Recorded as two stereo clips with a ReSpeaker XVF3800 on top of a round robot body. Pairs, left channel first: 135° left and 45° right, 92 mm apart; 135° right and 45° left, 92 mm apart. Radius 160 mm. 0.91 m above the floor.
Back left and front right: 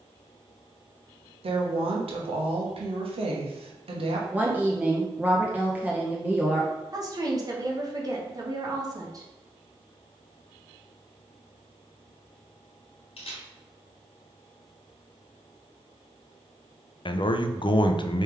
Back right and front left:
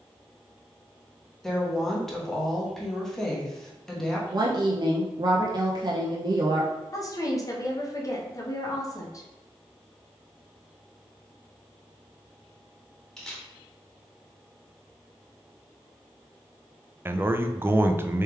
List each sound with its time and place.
1.4 s a woman speaking: 50° right, 1.3 m
4.3 s a woman speaking: 25° left, 0.9 m
6.9 s a woman speaking: 85° right, 1.4 m
13.2 s a camera shutter: 140° left, 1.1 m
17.1 s a man speaking: 110° left, 0.6 m